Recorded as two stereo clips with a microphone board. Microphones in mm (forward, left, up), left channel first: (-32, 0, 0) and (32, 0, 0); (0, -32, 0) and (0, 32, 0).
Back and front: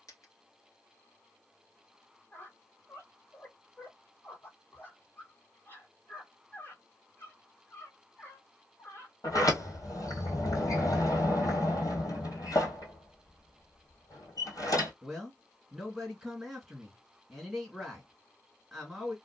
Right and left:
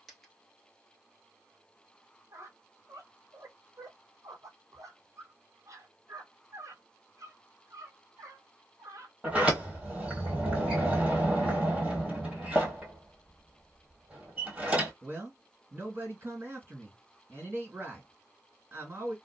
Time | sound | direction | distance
0.1 | a dropped coin | straight behind | 1.2 m
2.3 | a squeak | 125° left | 0.7 m
9.2 | a sliding door | 160° left | 1.2 m
15.0 | a man speaking | 85° left | 1.9 m